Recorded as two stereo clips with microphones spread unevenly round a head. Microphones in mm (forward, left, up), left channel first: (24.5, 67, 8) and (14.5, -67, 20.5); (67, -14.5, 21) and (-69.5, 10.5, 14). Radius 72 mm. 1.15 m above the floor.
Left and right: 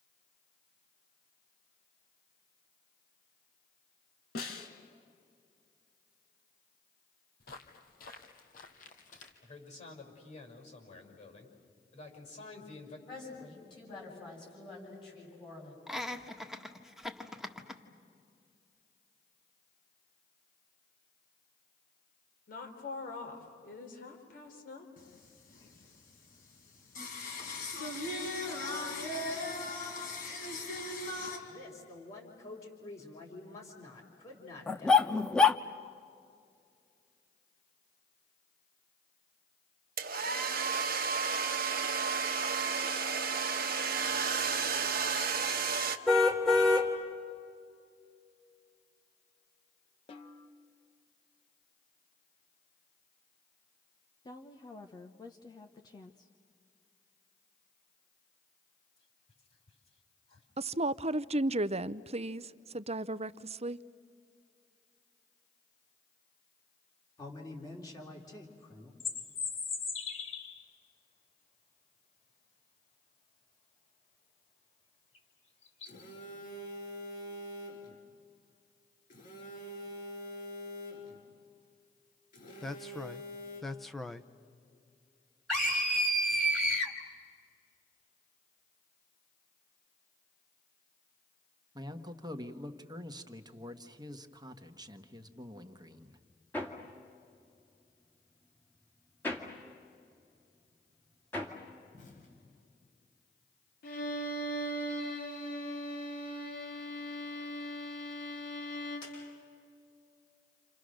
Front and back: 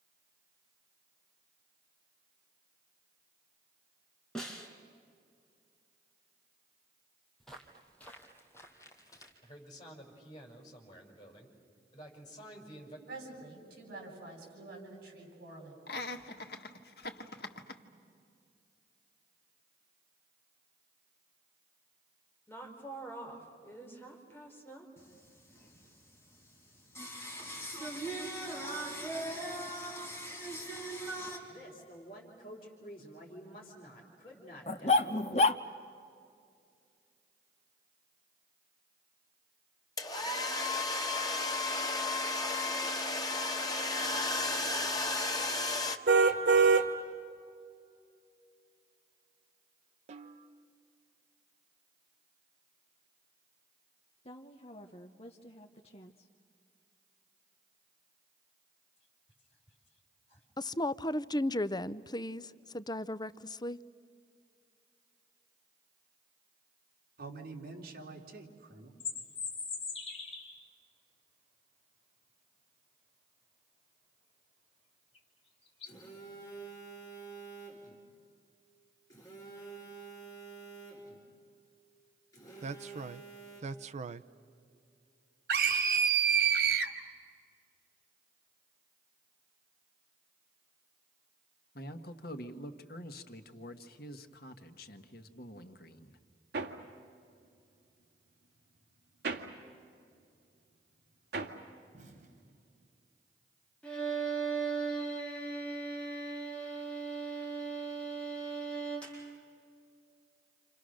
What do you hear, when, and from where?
4.3 s a snare drum: 75° left, 2.5 m
7.4 s footsteps: 75° left, 2.5 m; by 9.3 s 55° left, 3 m
9.4 s a man speaking: 50° left, 6 m
13.1 s a woman speaking: 145° left, 9 m
15.9 s laughter: 5° right, 1.7 m
22.5 s a woman speaking: 65° left, 4 m
25.0 s singing: 60° left, 4.5 m
31.5 s a woman speaking: 40° left, 3.5 m
34.7 s a dog barking: 5° right, 0.7 m
40.0 s a hair dryer: 75° right, 1.2 m
46.1 s a car horn: 175° left, 2 m
50.1 s a snare drum: 135° left, 1.2 m
54.2 s a woman speaking: 35° left, 1.0 m
59.0 s whispering: 40° left, 4 m
60.6 s a woman speaking: 65° right, 0.5 m
67.2 s a man speaking: 150° left, 3.5 m
69.0 s a bird: 40° left, 3 m
75.8 s a phone buzzing: 55° left, 6 m
82.6 s a man speaking: 170° left, 0.8 m
85.5 s a scream: 175° left, 3 m
91.8 s a man speaking: 30° right, 1.3 m
96.5 s hammering: 165° left, 2 m
101.9 s an explosion: 130° left, 3.5 m
103.8 s a violin: 70° left, 3 m
109.0 s a squeak: 70° left, 8 m